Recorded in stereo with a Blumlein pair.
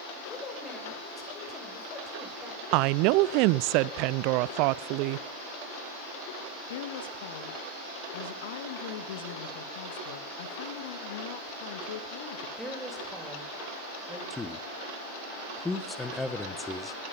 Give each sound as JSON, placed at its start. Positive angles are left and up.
{"t": 0.3, "sound": "a woman speaking", "azimuth_deg": 20, "distance_m": 6.0}
{"t": 2.7, "sound": "a woman speaking", "azimuth_deg": -45, "distance_m": 0.6}
{"t": 6.7, "sound": "a woman speaking", "azimuth_deg": 55, "distance_m": 1.8}
{"t": 12.6, "sound": "a woman speaking", "azimuth_deg": 5, "distance_m": 7.0}
{"t": 14.3, "sound": "a man speaking", "azimuth_deg": 10, "distance_m": 1.7}